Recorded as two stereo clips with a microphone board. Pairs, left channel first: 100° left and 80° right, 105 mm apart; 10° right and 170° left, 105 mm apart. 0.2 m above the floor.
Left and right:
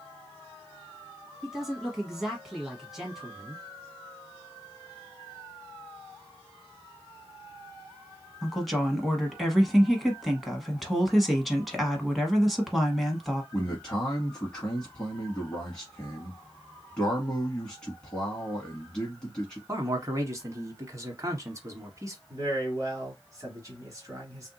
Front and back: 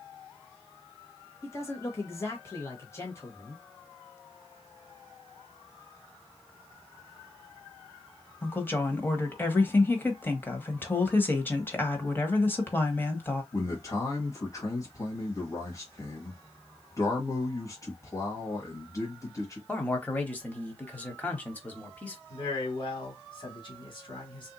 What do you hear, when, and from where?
1.4 s a man speaking: 5° left, 1.1 m
8.4 s a woman speaking: 10° left, 1.0 m
13.5 s a man speaking: 25° left, 1.1 m
19.7 s a man speaking: 70° right, 1.1 m
22.3 s a man speaking: 30° right, 2.5 m